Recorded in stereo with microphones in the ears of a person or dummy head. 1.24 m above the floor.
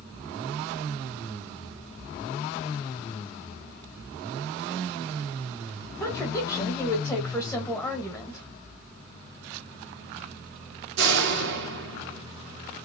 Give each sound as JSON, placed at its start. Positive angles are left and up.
{"t": 6.0, "sound": "a woman speaking", "side_deg": 10, "distance_m": 1.5}
{"t": 11.0, "sound": "a door slam", "side_deg": -75, "distance_m": 1.6}